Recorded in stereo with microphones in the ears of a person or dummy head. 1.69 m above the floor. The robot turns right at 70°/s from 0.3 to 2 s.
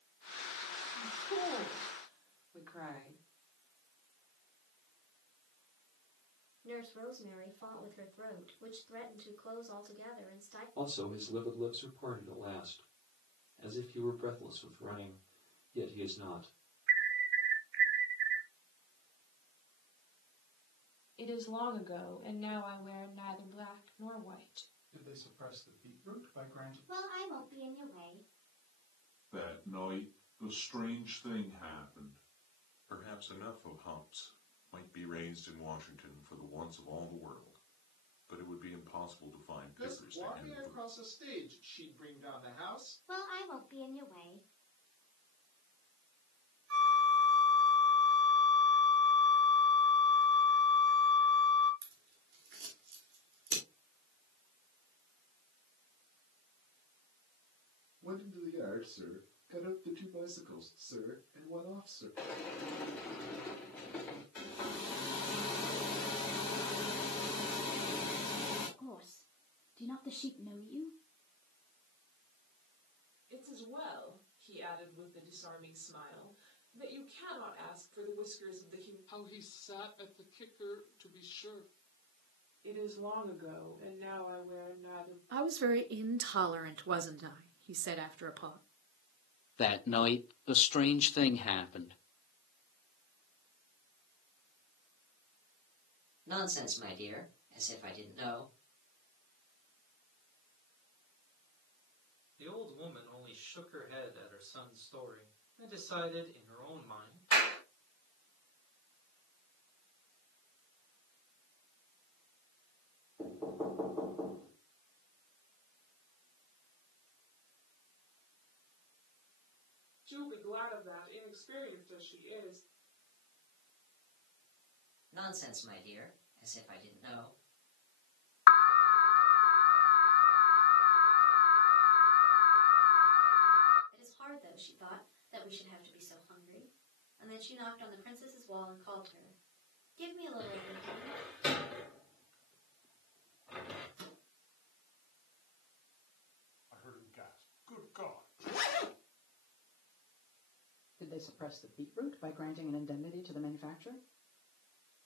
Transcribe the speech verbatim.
Of course, we cried. Nurse Rosemary fought with her throat, which threatened to close altogether and stifle. Also, his livid lips were parted at last, as if he were breathless with running, yet he is not. It is long ago, and now I wear neither black nor white. Did they suppress the beetroot by granting? Well, I won't be in your way. That night, a strange thing happened. Perhaps enough of Humps might be raised in Washington for the wants of all the world, but it would be impossible to find papers to walking across the stage, she'd bring down the house. Well, I won't be in your way. Went into the yard, sir, got up the two bicycles, sir, and went off, sir. Of course. Do not the sheep know you? It's as well, he added with a disarming smile, that you cannot ask for the whiskers of the human... How he sat at the kicker, to be sure. It is long ago, and now I wear neither... I was very intolerant, wasn't I? He said after a pause. That night, a strange thing happened. Nonsense, my dear, as if I didn't know. The old woman only shook her head at her son's story and decided in her own mind... She'll be glad of that, inexperienced as she is. Nonsense, my dear, as if I didn't know. It is hard, though, she thought, that we should have to be so hungry. And then she knocked on the princess's wall and called to her. Give me a little of your honey. I heard him gasp. Good God. Did they suppress the beetroot by granting an indemnity to the manufacturer?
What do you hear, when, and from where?
0.9 s a woman speaking: 65° left (ahead or behind), 3 m; by 3.2 s 10° right (ahead or behind), 3 m
6.6 s a woman speaking: 85° right, 3.5 m
10.8 s a man speaking: 45° right (ahead or behind), 4.5 m
16.9 s an alarm: 65° right (ahead or behind), 1.4 m
21.2 s a woman speaking: 30° left (ahead or behind), 1.7 m
24.9 s a man speaking: 75° right (ahead or behind), 5 m
26.9 s a woman speaking: 60° right (ahead or behind), 3.5 m
29.3 s a man speaking: 10° right (ahead or behind), 2.5 m
32.9 s a man speaking: 65° left (ahead or behind), 1.2 m
39.8 s a woman speaking: 75° right (ahead or behind), 4.5 m
43.1 s a woman speaking: 10° left (ahead or behind), 1.6 m
46.7 s a flute: 75° right (ahead or behind), 1.5 m
51.8 s scissors: 60° right (ahead or behind), 2 m
58.0 s a man speaking: 85° right, 3 m
62.2 s a sliding door: 10° left (ahead or behind), 1.0 m
64.3 s a hair dryer: 10° left (ahead or behind), 2.0 m
68.8 s a woman speaking: 10° left (ahead or behind), 0.8 m
73.3 s a woman speaking: 75° right (ahead or behind), 6 m
79.1 s a woman speaking: 30° left (ahead or behind), 1.3 m
82.6 s a woman speaking: 90° right, 5 m
85.3 s a woman speaking: 70° right (ahead or behind), 0.6 m
89.6 s a man speaking: 45° left (ahead or behind), 0.7 m
96.3 s a man speaking: 50° right (ahead or behind), 4 m
102.4 s a man speaking: 85° right, 3.5 m
107.3 s a clap: 65° right (ahead or behind), 6 m
113.2 s knocking: 10° right (ahead or behind), 1.3 m
120.1 s a woman speaking: 30° right (ahead or behind), 4 m
125.1 s a man speaking: 65° right (ahead or behind), 3 m
128.5 s an alarm: 50° left (ahead or behind), 0.6 m
133.9 s a woman speaking: 60° right (ahead or behind), 3.5 m
140.4 s a cupboard door: 5° left (ahead or behind), 1.7 m
144.0 s a microwave: 75° right (ahead or behind), 1.6 m
146.7 s a man speaking: 55° left (ahead or behind), 2.5 m
148.4 s a zipper: 60° left (ahead or behind), 0.9 m
151.0 s a man speaking: 20° left (ahead or behind), 1.3 m